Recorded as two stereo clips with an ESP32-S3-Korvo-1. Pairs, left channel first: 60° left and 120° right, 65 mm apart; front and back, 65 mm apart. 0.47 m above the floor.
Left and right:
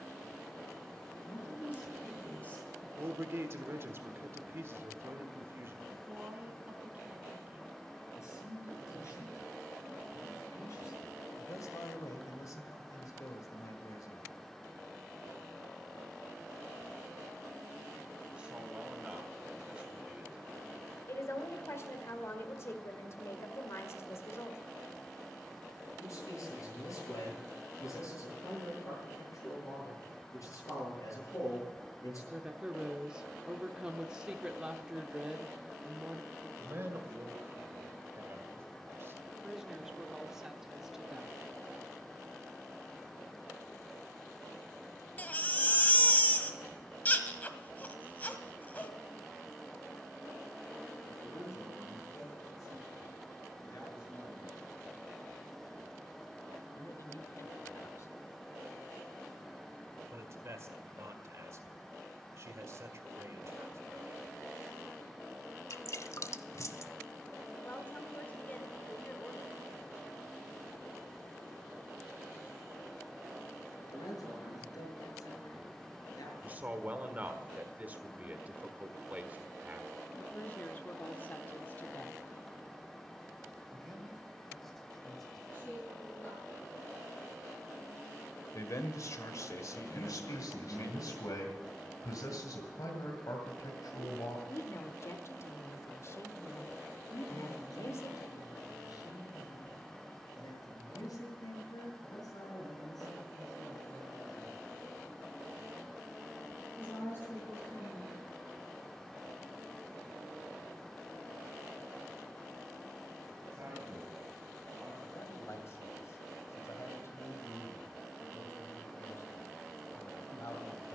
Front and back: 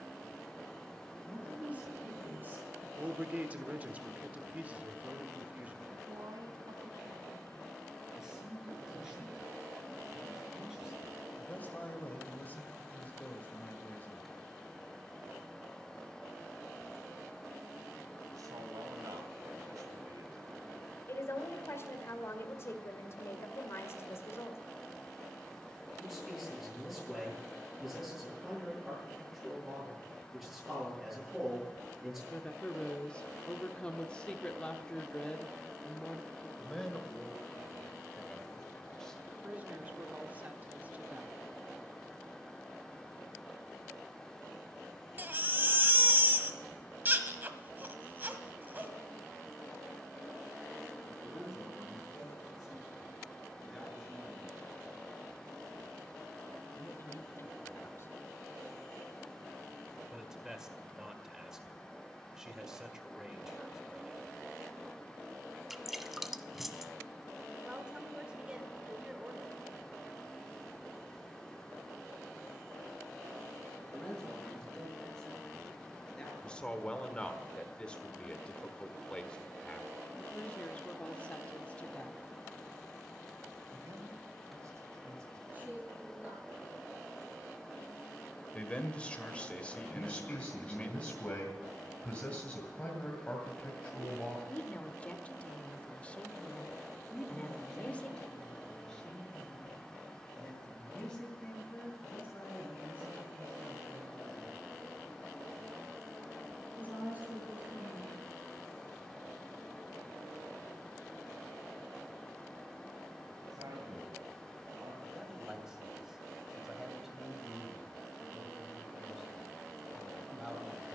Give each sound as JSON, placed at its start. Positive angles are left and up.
{"t": 1.3, "sound": "a man speaking", "azimuth_deg": 110, "distance_m": 4.0}
{"t": 3.0, "sound": "a man speaking", "azimuth_deg": -125, "distance_m": 1.4}
{"t": 5.9, "sound": "a woman speaking", "azimuth_deg": 175, "distance_m": 3.0}
{"t": 8.2, "sound": "a man speaking", "azimuth_deg": 100, "distance_m": 8.0}
{"t": 11.4, "sound": "a man speaking", "azimuth_deg": 60, "distance_m": 2.0}
{"t": 18.3, "sound": "a man speaking", "azimuth_deg": 165, "distance_m": 2.5}
{"t": 21.1, "sound": "a woman speaking", "azimuth_deg": 35, "distance_m": 1.9}
{"t": 26.0, "sound": "a man speaking", "azimuth_deg": 95, "distance_m": 10.0}
{"t": 32.3, "sound": "a woman speaking", "azimuth_deg": -60, "distance_m": 0.8}
{"t": 36.6, "sound": "a man speaking", "azimuth_deg": -80, "distance_m": 2.5}
{"t": 39.3, "sound": "a woman speaking", "azimuth_deg": 165, "distance_m": 1.2}
{"t": 45.2, "sound": "a baby crying", "azimuth_deg": 120, "distance_m": 1.3}
{"t": 51.1, "sound": "a man speaking", "azimuth_deg": 95, "distance_m": 8.5}
{"t": 56.8, "sound": "a man speaking", "azimuth_deg": 35, "distance_m": 1.3}
{"t": 60.1, "sound": "a man speaking", "azimuth_deg": -100, "distance_m": 2.0}
{"t": 65.7, "sound": "dripping", "azimuth_deg": 95, "distance_m": 0.7}
{"t": 67.6, "sound": "a woman speaking", "azimuth_deg": 110, "distance_m": 1.4}
{"t": 73.8, "sound": "a man speaking", "azimuth_deg": 80, "distance_m": 6.5}
{"t": 76.4, "sound": "a man speaking", "azimuth_deg": -70, "distance_m": 1.4}
{"t": 80.2, "sound": "a woman speaking", "azimuth_deg": 45, "distance_m": 0.9}
{"t": 83.7, "sound": "a man speaking", "azimuth_deg": 145, "distance_m": 3.0}
{"t": 85.5, "sound": "a woman speaking", "azimuth_deg": 115, "distance_m": 8.0}
{"t": 88.5, "sound": "a man speaking", "azimuth_deg": 70, "distance_m": 2.0}
{"t": 89.9, "sound": "a man speaking", "azimuth_deg": 70, "distance_m": 2.5}
{"t": 94.5, "sound": "a woman speaking", "azimuth_deg": 65, "distance_m": 1.3}
{"t": 97.1, "sound": "a woman speaking", "azimuth_deg": 85, "distance_m": 7.0}
{"t": 102.0, "sound": "a man speaking", "azimuth_deg": 75, "distance_m": 5.5}
{"t": 106.8, "sound": "a woman speaking", "azimuth_deg": 115, "distance_m": 7.5}
{"t": 113.5, "sound": "a man speaking", "azimuth_deg": 180, "distance_m": 3.5}
{"t": 115.0, "sound": "a man speaking", "azimuth_deg": 100, "distance_m": 3.0}